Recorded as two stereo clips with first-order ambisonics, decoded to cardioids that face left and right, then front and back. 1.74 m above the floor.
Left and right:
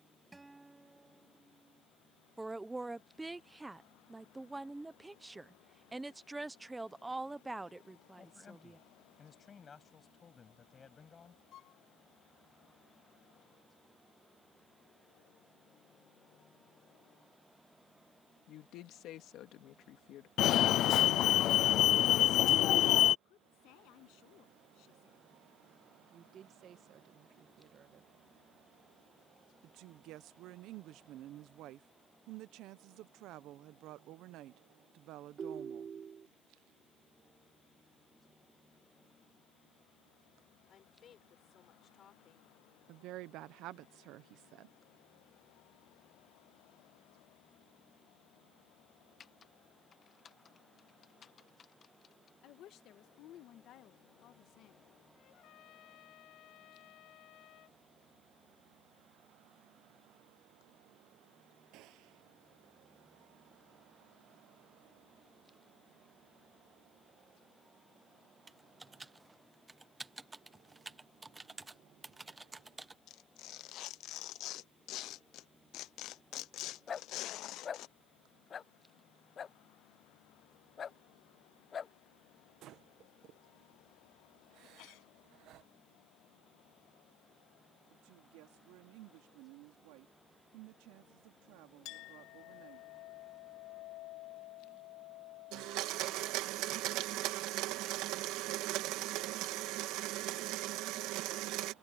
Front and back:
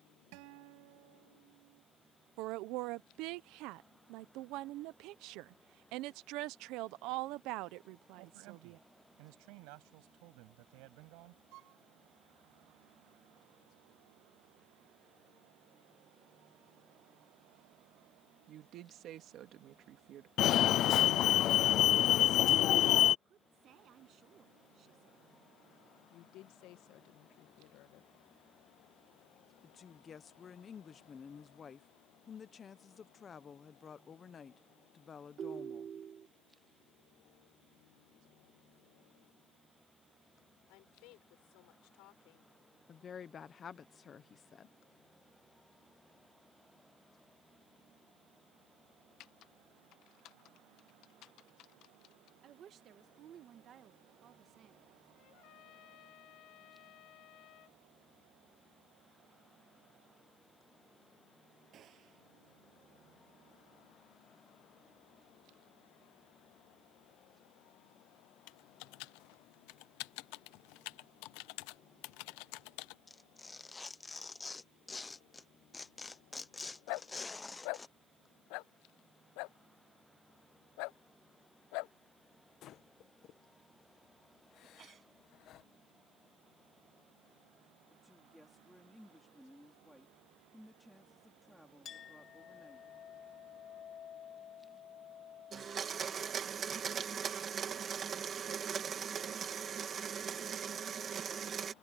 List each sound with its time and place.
0.3 s a guitar: 175° right
2.4 s a woman speaking: 170° right
8.2 s a man speaking: 160° left
11.5 s a violin: 145° left
18.5 s a woman speaking: 135° left
20.4 s a fire alarm: 45° left
23.2 s a woman speaking: 125° left
26.1 s a woman speaking: 35° right
29.6 s a woman speaking: 65° right
35.4 s a ringtone: 140° right
40.7 s a woman speaking: 30° left
42.9 s a woman speaking: 65° right
49.2 s typing on a keyboard: 30° left
52.4 s a woman speaking: 130° left
55.1 s a trumpet: 45° left
61.7 s a gunshot: 125° right
68.5 s typing on a keyboard: 10° right
73.1 s tearing paper: 80° left
76.9 s a dog barking: 25° left
82.6 s breathing: 50° right
84.6 s a sneeze: 120° left
87.9 s a woman speaking: 90° right
91.8 s a clink: 60° left
95.5 s a blender: 120° right